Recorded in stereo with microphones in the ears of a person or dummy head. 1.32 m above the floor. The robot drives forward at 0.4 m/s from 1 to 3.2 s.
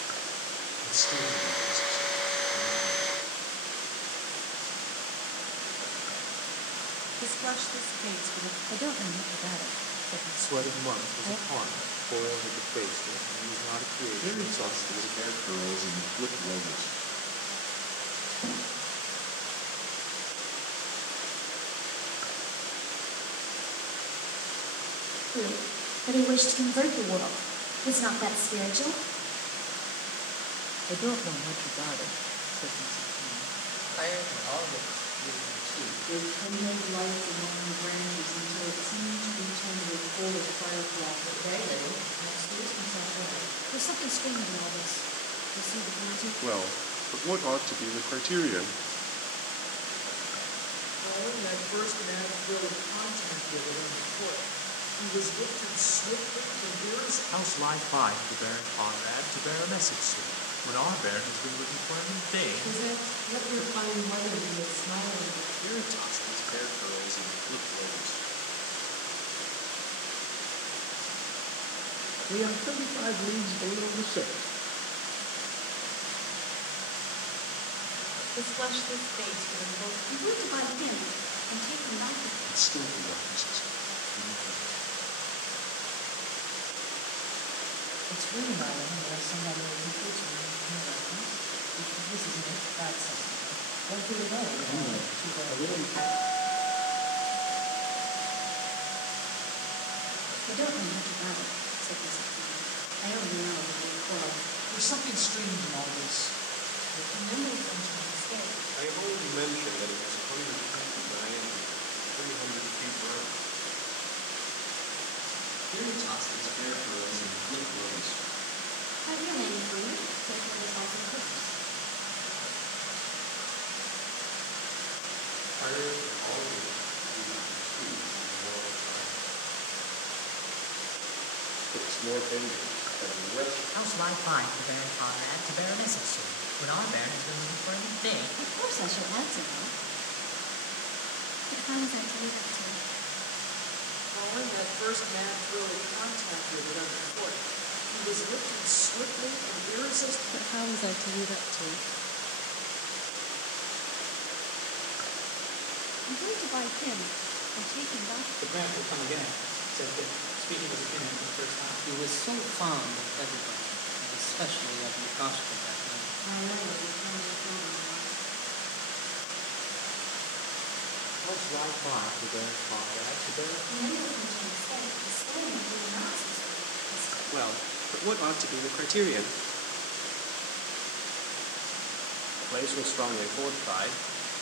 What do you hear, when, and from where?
0.8 s a man speaking: 55° left (ahead or behind), 2.5 m; by 3.1 s 70° left (ahead or behind), 2.5 m
7.2 s a woman speaking: 65° right (ahead or behind), 1.1 m
8.7 s a woman speaking: 10° right (ahead or behind), 0.6 m
10.4 s a man speaking: 35° right (ahead or behind), 1.0 m
14.2 s a man speaking: 20° right (ahead or behind), 1.1 m
18.4 s a thud: 30° right (ahead or behind), 7 m
25.3 s a woman speaking: 10° right (ahead or behind), 1.9 m
30.9 s a woman speaking: 10° left (ahead or behind), 0.8 m
34.0 s a man speaking: 5° left (ahead or behind), 3 m
36.1 s a woman speaking: 15° right (ahead or behind), 7.5 m
41.2 s a woman speaking: 75° right (ahead or behind), 6 m
43.7 s a woman speaking: 50° left (ahead or behind), 3 m
46.4 s a man speaking: 5° right (ahead or behind), 0.6 m
51.0 s a woman speaking: 60° left (ahead or behind), 1.7 m
57.3 s a man speaking: 90° left, 0.7 m
62.6 s a woman speaking: 60° right (ahead or behind), 5 m
65.6 s a man speaking: 75° left (ahead or behind), 1.7 m
72.3 s a man speaking: 20° right (ahead or behind), 1.2 m
78.4 s a woman speaking: centre (ahead or behind), 2.5 m
80.1 s a woman speaking: 85° left, 1.7 m
82.5 s a man speaking: 40° left (ahead or behind), 1.4 m
88.1 s a woman speaking: 20° right (ahead or behind), 3.5 m
94.7 s a man speaking: 40° left (ahead or behind), 1.7 m
96.0 s a guitar: 80° right, 3.5 m
100.5 s a woman speaking: 55° right (ahead or behind), 2 m
104.7 s a woman speaking: centre (ahead or behind), 4 m
107.1 s a woman speaking: 55° right (ahead or behind), 3 m
108.8 s a man speaking: 55° right (ahead or behind), 1.8 m
115.7 s a man speaking: 45° right (ahead or behind), 8.5 m
119.1 s a woman speaking: 80° right, 2.5 m
125.6 s a man speaking: 80° right, 7 m
131.7 s a man speaking: 25° right (ahead or behind), 4.5 m
133.7 s a man speaking: 85° left, 2.5 m
138.4 s a woman speaking: 70° right (ahead or behind), 1.8 m
141.5 s a woman speaking: 65° left (ahead or behind), 0.8 m
144.1 s a woman speaking: 75° right (ahead or behind), 2.5 m
150.3 s a woman speaking: 30° left (ahead or behind), 0.7 m
156.1 s a woman speaking: 45° left (ahead or behind), 0.7 m
158.4 s a man speaking: 50° right (ahead or behind), 1.7 m
161.8 s a man speaking: 30° right (ahead or behind), 1.6 m
166.2 s a woman speaking: 70° right (ahead or behind), 7.5 m
171.2 s a man speaking: 40° left (ahead or behind), 1.5 m
173.7 s a woman speaking: 80° right, 8 m
177.3 s a man speaking: 60° right (ahead or behind), 1.1 m
182.4 s a man speaking: 25° right (ahead or behind), 0.8 m